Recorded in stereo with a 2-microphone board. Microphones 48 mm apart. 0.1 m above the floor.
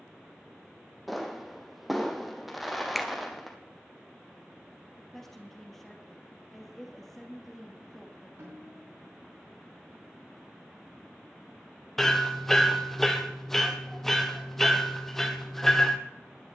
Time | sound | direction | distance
1.1 | a pop | 5° right (ahead or behind) | 1.5 m
3.0 | a finger snap | centre (ahead or behind) | 1.1 m
5.0 | a woman speaking | 5° left (ahead or behind) | 2 m
8.4 | a snare drum | 60° right (ahead or behind) | 5.5 m
12.0 | hammering | 5° left (ahead or behind) | 1.1 m